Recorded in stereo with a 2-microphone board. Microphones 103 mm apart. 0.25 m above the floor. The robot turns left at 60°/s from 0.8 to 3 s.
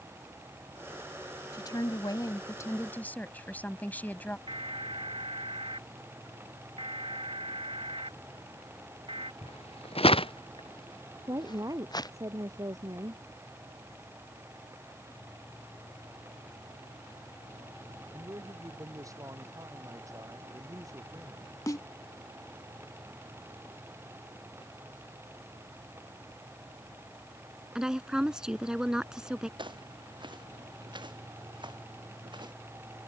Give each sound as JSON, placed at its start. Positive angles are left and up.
{"t": 1.5, "sound": "a woman speaking", "azimuth_deg": 115}
{"t": 4.5, "sound": "an alarm", "side_deg": -60}
{"t": 9.4, "sound": "footsteps", "side_deg": 80}
{"t": 11.3, "sound": "a woman speaking", "side_deg": -35}
{"t": 18.1, "sound": "a man speaking", "side_deg": -30}
{"t": 21.7, "sound": "a snare drum", "side_deg": 35}
{"t": 27.8, "sound": "a woman speaking", "side_deg": -5}
{"t": 29.6, "sound": "footsteps", "side_deg": -50}